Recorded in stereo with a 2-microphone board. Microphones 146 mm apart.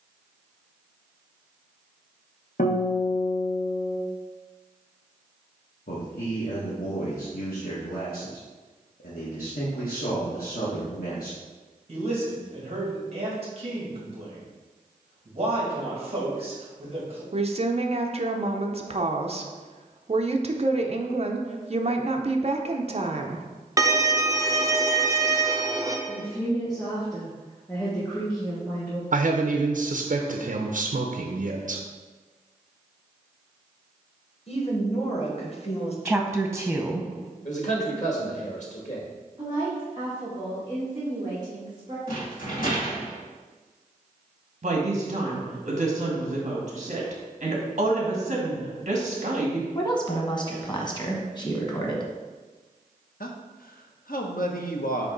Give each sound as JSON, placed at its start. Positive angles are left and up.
{"t": 2.6, "sound": "a guitar", "side_deg": 80, "distance_m": 1.1}
{"t": 5.9, "sound": "a man speaking", "side_deg": 85, "distance_m": 1.2}
{"t": 11.9, "sound": "a man speaking", "side_deg": -45, "distance_m": 2.0}
{"t": 17.3, "sound": "a woman speaking", "side_deg": -45, "distance_m": 0.7}
{"t": 23.8, "sound": "a violin", "side_deg": -25, "distance_m": 0.6}
{"t": 26.1, "sound": "a woman speaking", "side_deg": 5, "distance_m": 1.6}
{"t": 29.1, "sound": "a man speaking", "side_deg": -65, "distance_m": 0.6}
{"t": 34.5, "sound": "a woman speaking", "side_deg": 45, "distance_m": 1.4}
{"t": 36.0, "sound": "a woman speaking", "side_deg": 0, "distance_m": 0.6}
{"t": 37.5, "sound": "a man speaking", "side_deg": 55, "distance_m": 1.6}
{"t": 39.4, "sound": "a woman speaking", "side_deg": -25, "distance_m": 1.4}
{"t": 42.1, "sound": "a rattle", "side_deg": 70, "distance_m": 2.5}
{"t": 44.6, "sound": "a woman speaking", "side_deg": -55, "distance_m": 1.6}
{"t": 49.8, "sound": "a woman speaking", "side_deg": 30, "distance_m": 1.3}
{"t": 53.2, "sound": "a man speaking", "side_deg": 80, "distance_m": 0.8}